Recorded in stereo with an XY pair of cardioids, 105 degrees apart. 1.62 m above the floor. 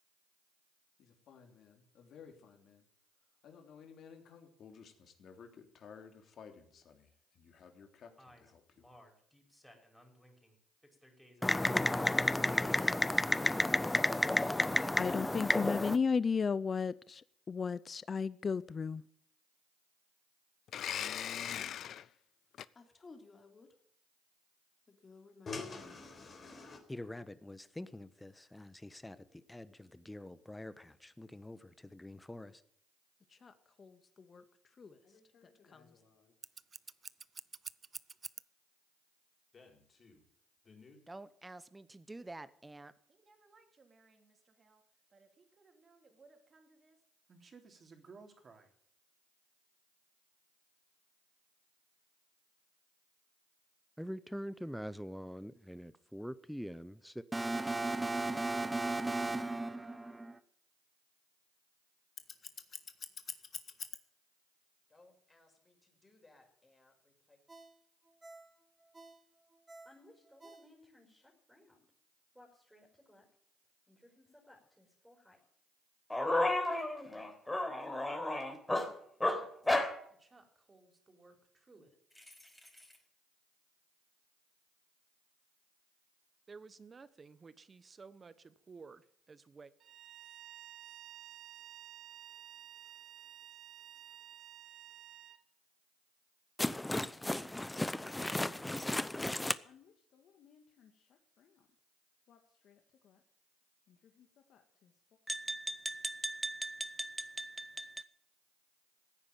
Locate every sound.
1.0 s a man speaking: 65° left, 4 m
4.6 s a man speaking: 55° left, 3.5 m
8.2 s a man speaking: 5° left, 6 m
11.4 s typing on a keyboard: 10° left, 0.6 m
15.0 s a woman speaking: 35° left, 0.5 m
20.7 s a blender: 60° left, 0.6 m
22.8 s a woman speaking: 30° left, 3 m
25.5 s a drill: 35° left, 3.5 m
26.9 s a man speaking: 10° left, 1.1 m
33.2 s a woman speaking: 35° left, 2 m
35.0 s a man speaking: 65° left, 4 m
36.4 s scissors: 25° right, 0.6 m
39.5 s a man speaking: 40° left, 5.5 m
41.1 s a woman speaking: 10° right, 0.8 m
43.1 s a woman speaking: 30° right, 3.5 m
47.3 s a man speaking: 35° right, 3.5 m
54.0 s a man speaking: straight ahead, 0.6 m
57.3 s an alarm: 10° right, 1.2 m
62.2 s scissors: 40° left, 1.6 m
64.9 s a woman speaking: 20° left, 5.5 m
67.5 s a ringtone: 15° right, 3 m
69.8 s a woman speaking: straight ahead, 5 m
76.1 s a dog barking: 15° left, 3.5 m
80.1 s a woman speaking: 25° right, 4.5 m
82.1 s keys jangling: 5° left, 5.5 m
86.5 s a woman speaking: 30° right, 1.2 m
89.8 s a violin: 60° right, 1.3 m
96.6 s a rattle: 10° left, 0.7 m
99.6 s a woman speaking: 65° left, 1.9 m
105.3 s tapping: 5° right, 0.7 m